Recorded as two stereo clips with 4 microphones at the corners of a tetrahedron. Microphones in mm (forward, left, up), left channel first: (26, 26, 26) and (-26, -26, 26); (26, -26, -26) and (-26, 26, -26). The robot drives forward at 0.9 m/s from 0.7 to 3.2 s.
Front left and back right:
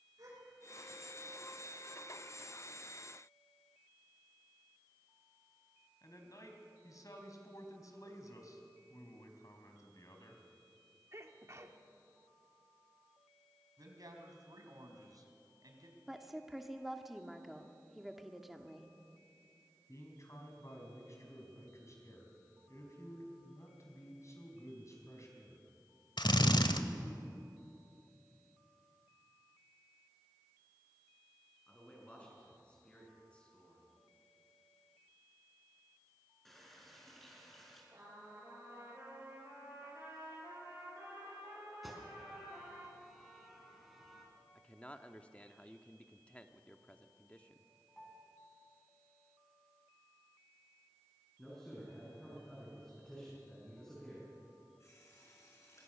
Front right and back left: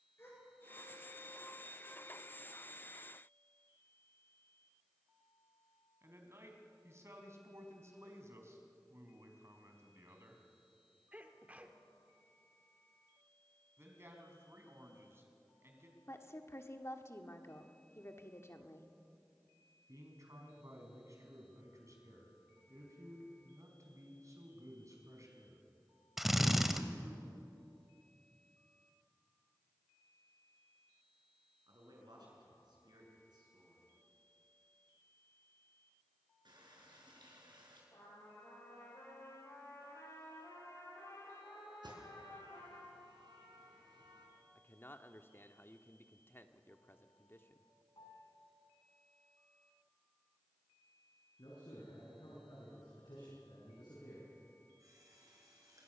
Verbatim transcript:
And at night, he sallies forth and slays us, gloomily commented the other. Then gather three oranges and get... But Sir Percy loved you, Marco, he repeated gently. Being tried by a mixture of nitrous air, it appeared not to be so good as fresh air. On the way to Washington, his spirit soared. I cannot understand how you can be content with your present condition. No sooner had the colonel uttered this petition than he disappeared.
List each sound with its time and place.
0.2 s a gasp: 100° right, 8 m
6.0 s a man speaking: 85° left, 3.5 m
11.1 s a sneeze: 165° right, 1.7 m
13.8 s a man speaking: 170° right, 4 m
16.1 s a woman speaking: 50° right, 1.5 m
19.9 s a man speaking: 90° left, 4.5 m
26.2 s a drill: 45° left, 1.2 m
31.7 s a man speaking: 120° left, 6.5 m
36.5 s a running tap: 130° left, 5.5 m
37.9 s a trumpet: 85° right, 9 m
41.8 s an alarm: 135° left, 4.5 m
44.5 s a man speaking: 20° right, 1.1 m
48.0 s a piano: 40° right, 4 m
51.4 s a man speaking: 40° right, 6 m
54.8 s a running tap: 95° left, 5 m